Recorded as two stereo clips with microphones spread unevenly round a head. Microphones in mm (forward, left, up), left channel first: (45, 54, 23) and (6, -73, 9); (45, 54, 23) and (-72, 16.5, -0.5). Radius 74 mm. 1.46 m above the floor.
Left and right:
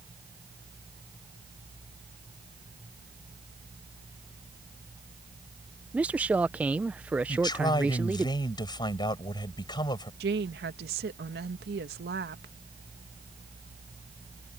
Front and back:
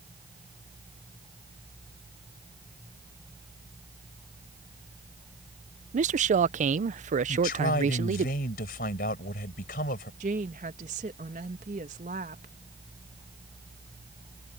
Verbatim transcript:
Mister Shaw came for a short time recently to... He tried in vain to find out what had become of her. Jane had to sit on Anthea's lap.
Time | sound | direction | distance
5.9 | a man speaking | 170° left | ?
7.3 | a man speaking | 15° left | ?
10.2 | a woman speaking | 120° right | ?